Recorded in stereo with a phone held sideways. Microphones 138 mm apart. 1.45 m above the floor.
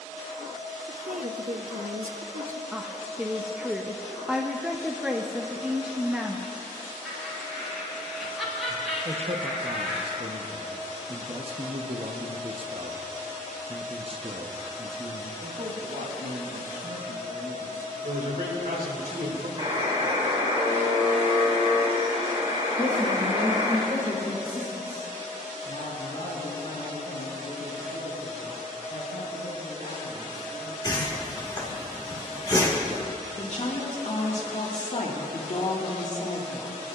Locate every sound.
0.9 s a woman speaking: 65° right (ahead or behind), 0.7 m
2.7 s a woman speaking: 5° right (ahead or behind), 0.5 m
7.0 s laughter: 5° right (ahead or behind), 1.7 m
9.1 s a man speaking: 45° right (ahead or behind), 0.7 m
15.4 s a man speaking: 75° right (ahead or behind), 1.3 m
18.0 s a man speaking: 85° right, 2.0 m
19.6 s a buzzer: 40° right (ahead or behind), 2.5 m
22.8 s a woman speaking: 40° right (ahead or behind), 2.0 m
25.6 s a man speaking: 60° left (ahead or behind), 3.5 m
30.9 s a whoosh: 30° left (ahead or behind), 1.7 m
33.4 s a woman speaking: 55° left (ahead or behind), 1.7 m